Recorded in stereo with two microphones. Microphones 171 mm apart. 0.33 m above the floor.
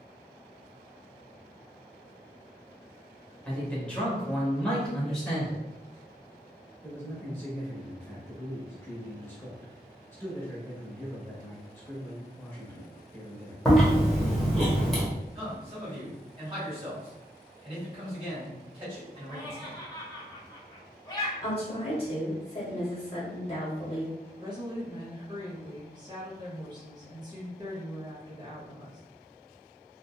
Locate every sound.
3.5 s a man speaking: 5° left (ahead or behind), 1.0 m; by 5.6 s centre (ahead or behind), 1.2 m
6.8 s a man speaking: 10° left (ahead or behind), 0.9 m
13.7 s chewing: centre (ahead or behind), 1.2 m
15.3 s a man speaking: 35° right (ahead or behind), 1.8 m
19.3 s laughter: 25° left (ahead or behind), 0.9 m
21.4 s a woman speaking: 35° left (ahead or behind), 1.2 m
24.4 s a woman speaking: 25° right (ahead or behind), 0.9 m